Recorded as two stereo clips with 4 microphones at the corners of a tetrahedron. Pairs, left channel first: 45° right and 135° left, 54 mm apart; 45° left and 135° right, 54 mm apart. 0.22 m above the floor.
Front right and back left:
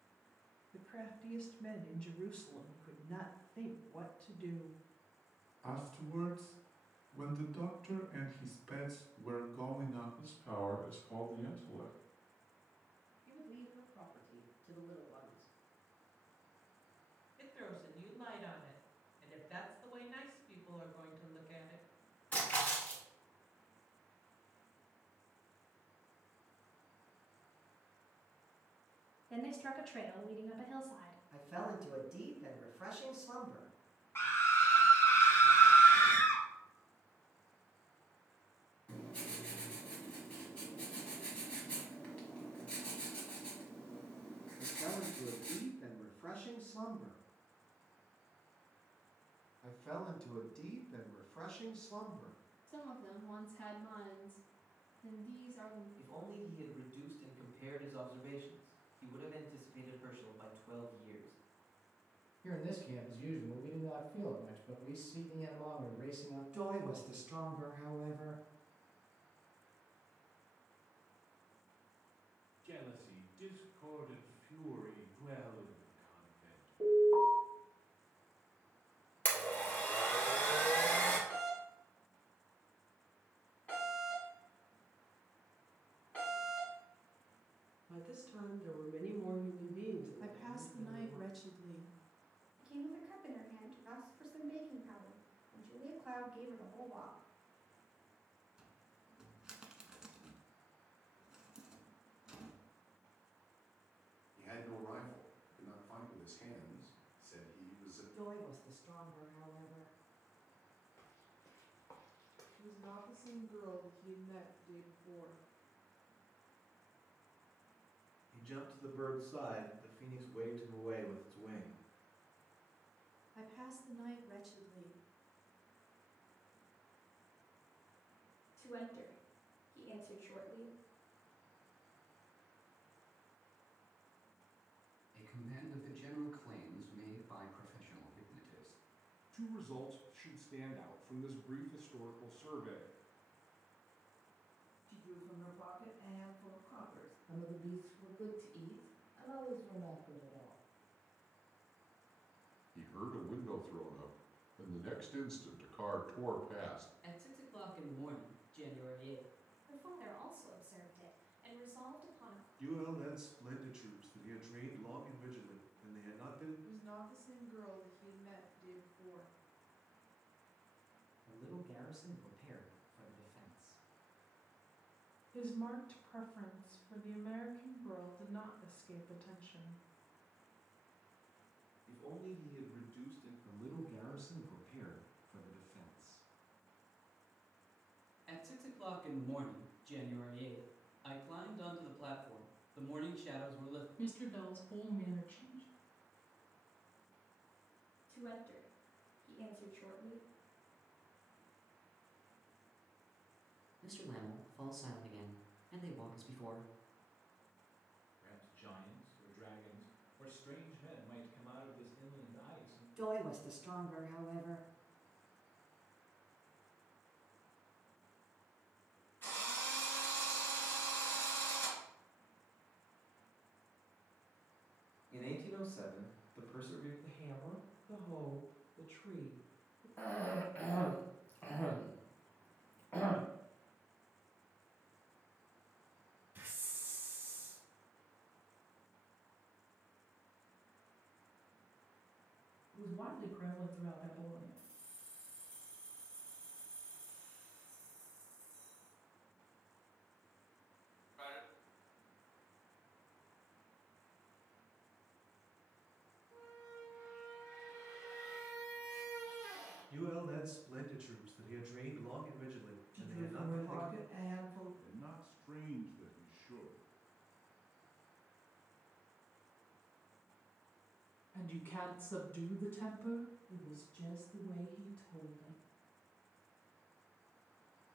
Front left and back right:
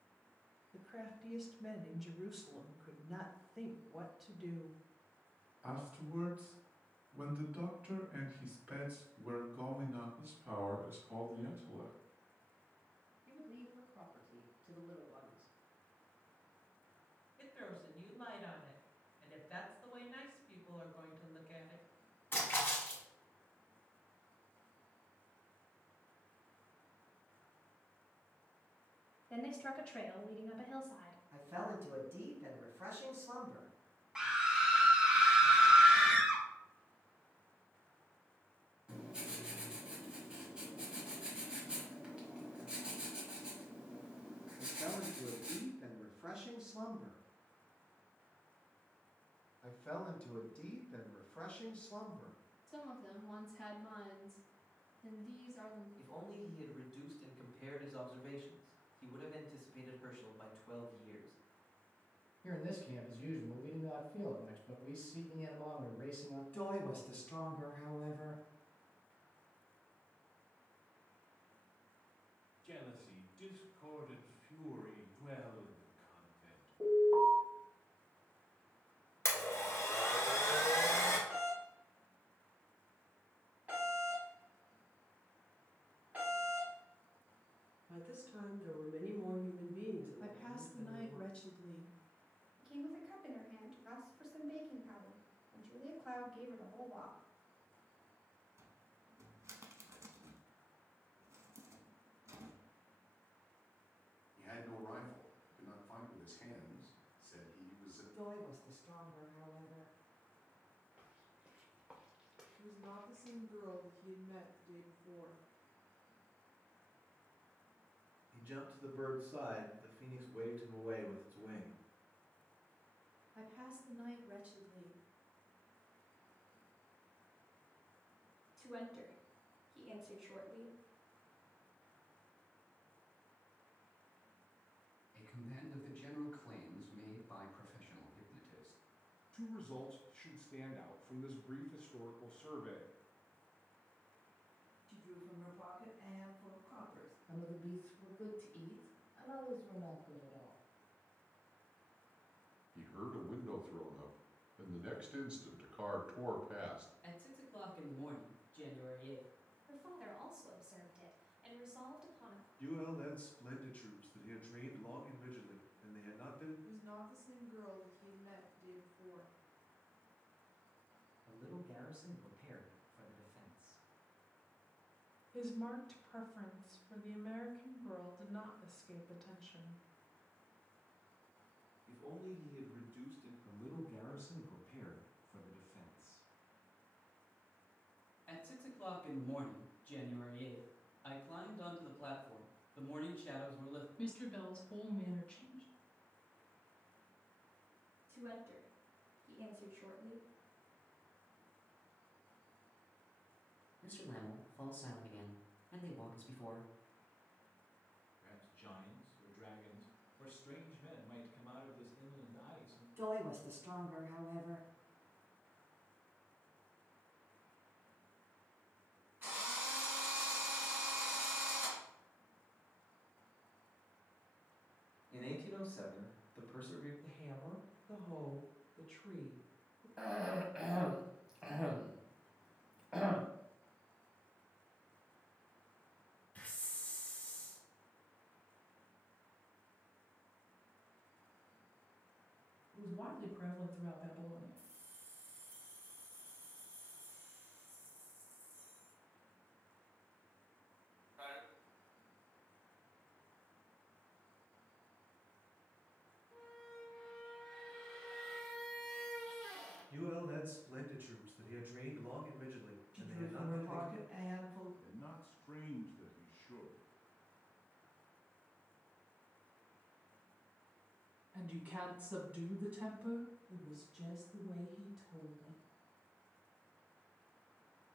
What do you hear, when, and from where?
0.7 s a woman speaking: 50° right, 1.0 m
5.6 s a man speaking: 125° right, 1.6 m
10.2 s a man speaking: 105° right, 2.5 m
13.3 s a woman speaking: 80° right, 2.0 m
17.4 s a woman speaking: 15° left, 1.7 m
22.3 s a splash: 10° left, 1.8 m
29.3 s a woman speaking: 20° left, 1.2 m
31.3 s a man speaking: 145° right, 2 m
34.1 s a scream: 65° right, 1.4 m
38.9 s writing: 85° right, 1.5 m
44.6 s a man speaking: 65° right, 1.8 m
49.6 s a man speaking: 10° left, 1.0 m
52.7 s a woman speaking: 40° right, 1.7 m
56.0 s a man speaking: 135° left, 1.6 m
62.4 s a man speaking: 5° right, 1.2 m
66.5 s a woman speaking: 75° left, 1.4 m
72.6 s a man speaking: 100° left, 1.5 m
76.8 s an alarm: 100° right, 2 m
79.2 s a blender: 10° left, 1.3 m
81.3 s a doorbell: 95° right, 1.9 m
87.9 s a woman speaking: 165° right, 1.5 m
90.2 s a woman speaking: 50° left, 1.0 m
92.6 s a woman speaking: 170° left, 1.3 m
98.6 s a cupboard door: 150° right, 0.6 m
104.4 s a man speaking: straight ahead, 2 m
108.1 s a woman speaking: straight ahead, 1.4 m
111.0 s footsteps: 75° right, 2.5 m; by 113.4 s 40° right, 1.5 m
112.6 s a woman speaking: 95° right, 2.5 m
118.3 s a man speaking: 115° right, 1.8 m
123.3 s a woman speaking: 145° right, 1.0 m
128.6 s a woman speaking: 50° right, 1.8 m
135.1 s a man speaking: 15° left, 1.5 m
139.3 s a man speaking: 25° left, 1.0 m
144.9 s a woman speaking: 40° right, 2 m
147.3 s a woman speaking: 10° left, 1.6 m
152.8 s a man speaking: 110° right, 1.0 m
157.0 s a man speaking: 15° left, 1.4 m
159.7 s a woman speaking: 160° left, 1.2 m
162.6 s a man speaking: 70° left, 1.1 m
166.6 s a woman speaking: 115° right, 2.5 m
171.3 s a man speaking: 155° right, 1.3 m
175.3 s a woman speaking: 30° right, 1.0 m
181.9 s a man speaking: 90° right, 2 m
183.4 s a man speaking: 20° left, 1.9 m
188.3 s a man speaking: 40° left, 1.3 m
194.0 s a woman speaking: 10° right, 1.2 m
198.1 s a woman speaking: 100° right, 2.5 m
203.8 s a man speaking: 45° left, 1.2 m
208.2 s a man speaking: 5° left, 2 m
213.0 s a woman speaking: 145° right, 1.7 m
219.2 s a drill: 90° right, 2.5 m
225.1 s a man speaking: straight ahead, 1.6 m
227.0 s a woman speaking: 30° right, 2 m
230.0 s a cough: 65° right, 1.1 m
236.3 s a hiss: 95° left, 1.0 m
242.7 s a woman speaking: straight ahead, 1.8 m
244.6 s keys jangling: 115° right, 1.5 m
251.2 s a man speaking: 110° right, 1.2 m
256.3 s a squeak: 40° right, 1.5 m
259.9 s a man speaking: 155° right, 1.7 m
262.9 s a woman speaking: 160° left, 1.5 m
264.8 s a man speaking: 75° left, 1.5 m
271.3 s a woman speaking: 85° right, 1.6 m
273.5 s a woman speaking: 70° right, 1.2 m